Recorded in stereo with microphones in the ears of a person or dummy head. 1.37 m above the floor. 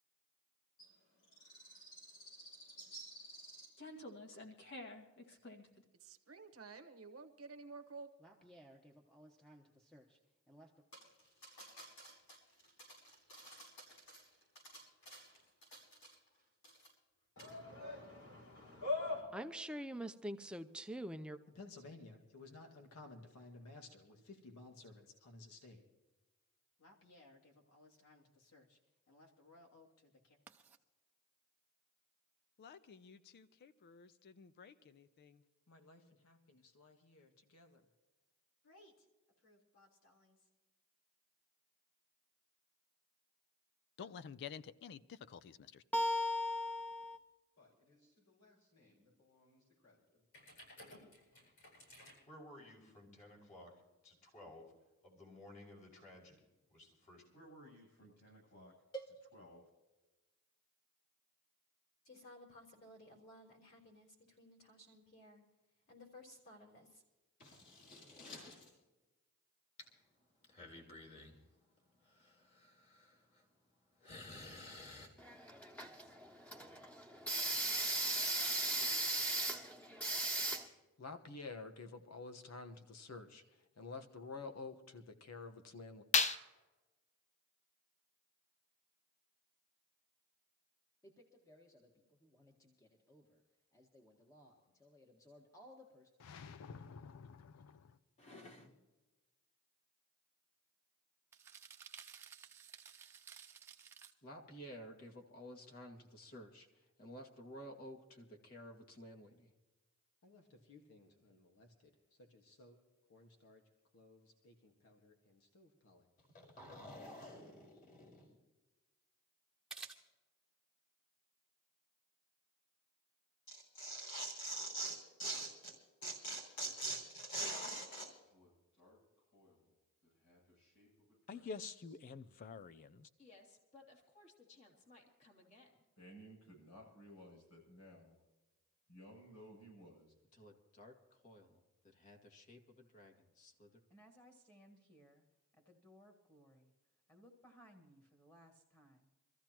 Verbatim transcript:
Gentleness and care, exclaimed the... It's springtime, and you won't get any more cold... Lapierre gave up all his time to the search, and left the... I'm sure you must think so too in your... In Pennsylvania, it was not uncommon to find a master with fifty bondservants on his estate. Lapierre gave up all his time to the search, and left the royal oak to the camp... Lucky you two caperers didn't break anything. My life and happiness lie here together. Great, approved Bob Stallings. Don't let him get into any difficulties, Mister But it is to the last name that belongs the credit. Where were you from ten o'clock to twelve of the morning of the tragedy? Was the first. Where were you from ten o'clock to twelve? She saw the possibility of love and happiness between Natasha and Pierre, and the first thought of this. Heavy breathing. Lapierre gave up all his time to the search, and left the royal oak to the care of its landlord. They picked up various other people who wanted to get it over as they went along, until they had absorbed all the person. Lapierre gave up all his time to the search, and left the royal oak to the care of its landlady. I left a few things unmolested, such as soap, cornstarch, cloves, baking powder, and stove pollen. I guess you Anvarians. Yes, but of course the chance might come again. Banyan could not realize that now, young though he was, until a dark coil that had the shape of a dragon slithered. And as I stand here at the door of glory, I look behind me for the last time.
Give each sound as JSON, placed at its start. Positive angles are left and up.
{"t": 0.8, "sound": "a bird", "side_deg": 80, "distance_m": 6.5}
{"t": 3.8, "sound": "a woman speaking", "side_deg": 55, "distance_m": 2.0}
{"t": 5.9, "sound": "a woman speaking", "side_deg": -75, "distance_m": 1.1}
{"t": 8.2, "sound": "a man speaking", "side_deg": 0, "distance_m": 1.2}
{"t": 10.9, "sound": "a dropped coin", "side_deg": 65, "distance_m": 6.0}
{"t": 17.4, "sound": "a shout", "side_deg": 70, "distance_m": 4.5}
{"t": 19.3, "sound": "a woman speaking", "side_deg": -5, "distance_m": 0.6}
{"t": 21.5, "sound": "a man speaking", "side_deg": 80, "distance_m": 1.9}
{"t": 26.8, "sound": "a man speaking", "side_deg": 85, "distance_m": 2.5}
{"t": 30.5, "sound": "writing", "side_deg": -15, "distance_m": 0.7}
{"t": 32.6, "sound": "a woman speaking", "side_deg": 55, "distance_m": 0.8}
{"t": 35.7, "sound": "a woman speaking", "side_deg": 80, "distance_m": 1.9}
{"t": 38.6, "sound": "a woman speaking", "side_deg": 75, "distance_m": 4.0}
{"t": 44.0, "sound": "a man speaking", "side_deg": 60, "distance_m": 0.6}
{"t": 45.9, "sound": "a guitar", "side_deg": 5, "distance_m": 1.0}
{"t": 47.6, "sound": "a man speaking", "side_deg": 75, "distance_m": 5.0}
{"t": 50.3, "sound": "typing on a keyboard", "side_deg": 60, "distance_m": 9.0}
{"t": 52.3, "sound": "a man speaking", "side_deg": 40, "distance_m": 5.5}
{"t": 57.3, "sound": "a man speaking", "side_deg": 60, "distance_m": 9.5}
{"t": 58.9, "sound": "a cowbell", "side_deg": 25, "distance_m": 1.5}
{"t": 62.0, "sound": "a woman speaking", "side_deg": 50, "distance_m": 4.0}
{"t": 67.4, "sound": "scissors", "side_deg": 45, "distance_m": 7.0}
{"t": 69.8, "sound": "breathing", "side_deg": 35, "distance_m": 2.5}
{"t": 75.2, "sound": "a hiss", "side_deg": 5, "distance_m": 1.5}
{"t": 81.0, "sound": "a man speaking", "side_deg": 75, "distance_m": 1.3}
{"t": 86.1, "sound": "a clap", "side_deg": 35, "distance_m": 0.5}
{"t": 91.0, "sound": "a man speaking", "side_deg": 15, "distance_m": 1.6}
{"t": 96.2, "sound": "a whoosh", "side_deg": 75, "distance_m": 0.7}
{"t": 98.2, "sound": "a drawer", "side_deg": 35, "distance_m": 1.5}
{"t": 101.3, "sound": "a crack", "side_deg": -20, "distance_m": 0.9}
{"t": 104.2, "sound": "a man speaking", "side_deg": 50, "distance_m": 2.0}
{"t": 110.2, "sound": "a man speaking", "side_deg": 70, "distance_m": 1.7}
{"t": 116.2, "sound": "a zipper", "side_deg": 45, "distance_m": 5.0}
{"t": 119.7, "sound": "a camera shutter", "side_deg": -5, "distance_m": 1.4}
{"t": 123.5, "sound": "tearing paper", "side_deg": 45, "distance_m": 3.5}
{"t": 128.2, "sound": "a man speaking", "side_deg": 65, "distance_m": 9.0}
{"t": 131.3, "sound": "a man speaking", "side_deg": 40, "distance_m": 0.5}
{"t": 133.2, "sound": "a woman speaking", "side_deg": 35, "distance_m": 3.0}
{"t": 136.0, "sound": "a man speaking", "side_deg": 85, "distance_m": 7.5}
{"t": 140.2, "sound": "a man speaking", "side_deg": 40, "distance_m": 2.0}
{"t": 143.9, "sound": "a woman speaking", "side_deg": 15, "distance_m": 1.9}